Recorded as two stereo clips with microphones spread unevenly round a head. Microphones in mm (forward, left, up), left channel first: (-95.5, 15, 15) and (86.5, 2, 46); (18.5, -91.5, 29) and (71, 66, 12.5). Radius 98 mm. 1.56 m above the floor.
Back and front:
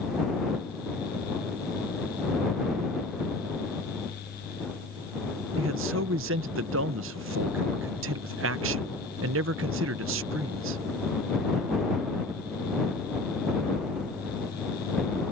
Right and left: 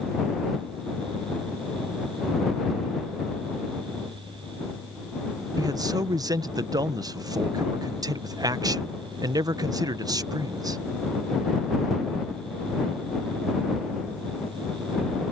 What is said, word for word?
He had so resented the dullness of folk who were content with action and never considered its springs.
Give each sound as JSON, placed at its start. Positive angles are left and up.
{"t": 5.6, "sound": "a man speaking", "azimuth_deg": 5}